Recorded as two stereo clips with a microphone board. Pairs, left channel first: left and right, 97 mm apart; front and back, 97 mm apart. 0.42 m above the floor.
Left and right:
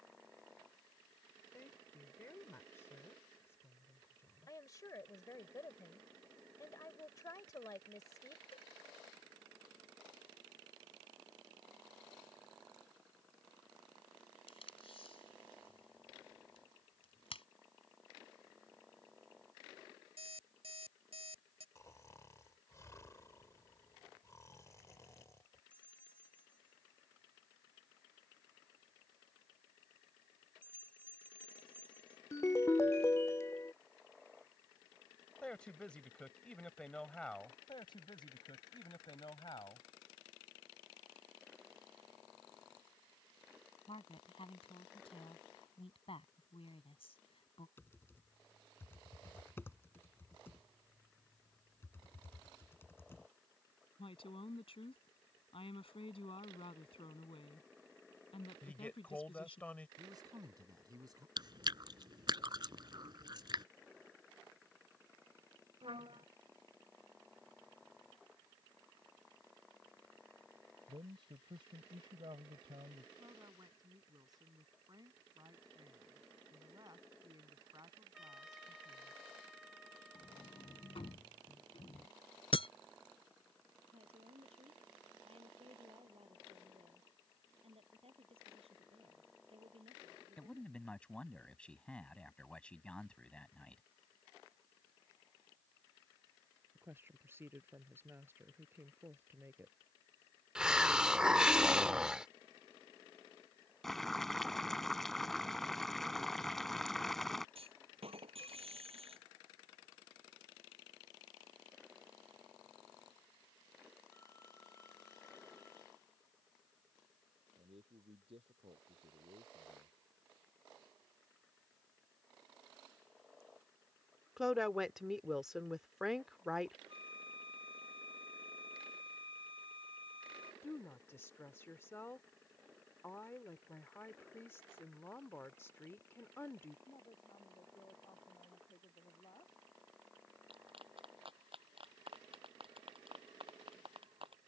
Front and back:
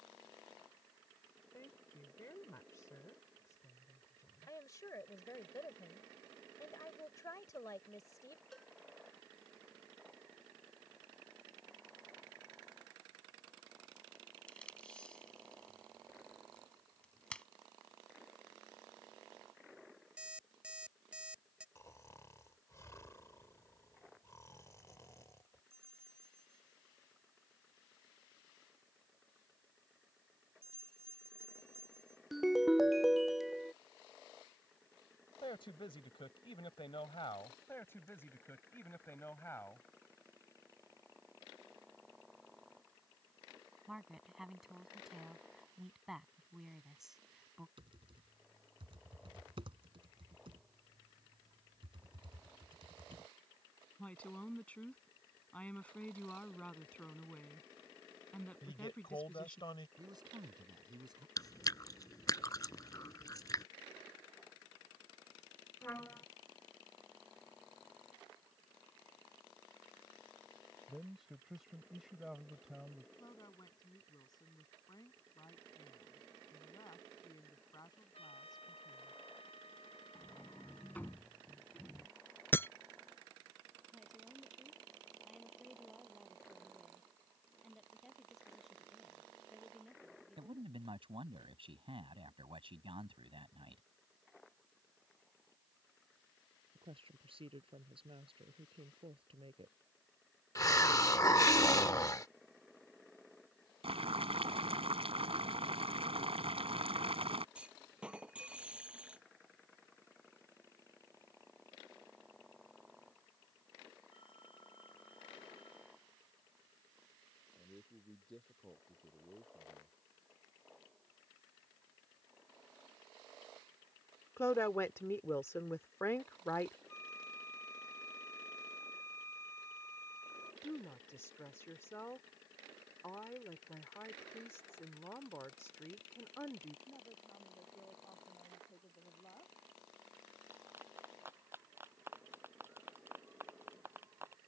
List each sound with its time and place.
1.5 s a woman speaking: 40° left
4.5 s a woman speaking: 45° left
8.5 s a cowbell: 85° left
14.5 s tape being pulled: 80° left
20.2 s an alarm clock: 100° right
21.8 s snoring: 45° left
25.7 s a bell: 165° left
32.3 s a ringtone: 95° left
35.4 s a man speaking: 10° left
37.7 s a man speaking: 65° left
43.9 s a woman speaking: 95° left
47.8 s typing on a keyboard: 155° left
54.0 s a woman speaking: 75° left
58.6 s a man speaking: 20° left
60.0 s a man speaking: 135° right
61.4 s chewing: 50° right
65.8 s a trumpet: 65° right
70.9 s a man speaking: 95° right
73.2 s a woman speaking: 45° right
78.1 s a trumpet: 5° right
80.2 s a sliding door: 75° left
82.5 s breaking glass: 70° left
83.9 s a woman speaking: 90° right
90.4 s a man speaking: 170° left
96.8 s a woman speaking: 155° right
100.5 s a hiss: 15° right
103.8 s boiling: 175° left
107.5 s a clunk: 100° right
114.1 s a phone ringing: 30° left
117.6 s a man speaking: 80° right
124.4 s a woman speaking: 10° right
126.9 s a flute: 60° right
130.6 s a woman speaking: 45° left
136.9 s a woman speaking: 55° left
140.5 s a clap: 115° right